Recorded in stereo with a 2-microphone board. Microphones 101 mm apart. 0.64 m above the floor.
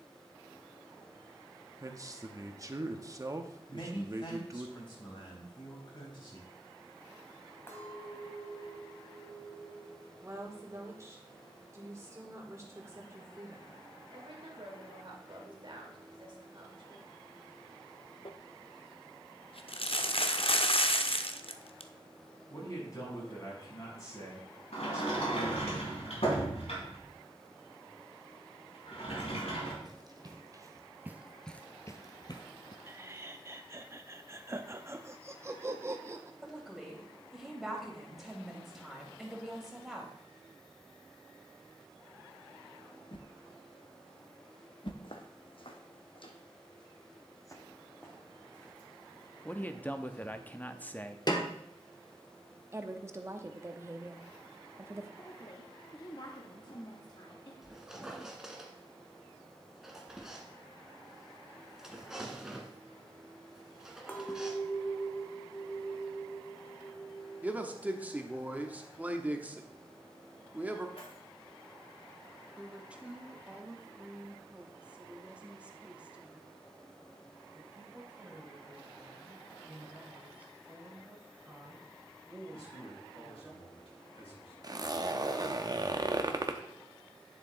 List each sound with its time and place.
1.8 s a man speaking: 35° right (ahead or behind), 0.8 m
3.7 s a man speaking: 55° left (ahead or behind), 3.5 m
7.7 s a clink: 25° left (ahead or behind), 2 m
10.2 s a woman speaking: 30° right (ahead or behind), 1.9 m
14.1 s a woman speaking: 55° right (ahead or behind), 2.5 m
18.2 s crumpling: 65° left (ahead or behind), 0.5 m
22.5 s a man speaking: 35° left (ahead or behind), 5 m
24.7 s a sliding door: 85° left, 4 m
29.8 s running footsteps: 40° right (ahead or behind), 1.6 m; by 32.8 s 45° left (ahead or behind), 1.3 m
32.9 s laughter: 25° right (ahead or behind), 0.5 m
36.4 s a woman speaking: centre (ahead or behind), 2.5 m
43.1 s a whoosh: 55° left (ahead or behind), 0.8 m
45.0 s footsteps: 60° left (ahead or behind), 1.4 m; by 50.5 s 5° left (ahead or behind), 3 m
49.5 s a man speaking: 15° left (ahead or behind), 0.6 m
51.3 s a snare drum: 45° left (ahead or behind), 1.1 m
52.7 s a woman speaking: 25° right (ahead or behind), 0.8 m
55.2 s a woman speaking: 45° left (ahead or behind), 1.0 m
57.6 s a squeak: 5° right (ahead or behind), 1.3 m
64.1 s a clink: 20° left (ahead or behind), 1.3 m
67.4 s a man speaking: 15° right (ahead or behind), 0.9 m
71.0 s keys jangling: 75° left (ahead or behind), 1.9 m
72.6 s a woman speaking: 15° right (ahead or behind), 0.9 m
77.5 s a woman speaking: 15° right (ahead or behind), 2.5 m
82.5 s a man speaking: 75° left (ahead or behind), 4.5 m
84.6 s a zipper: 40° right (ahead or behind), 0.7 m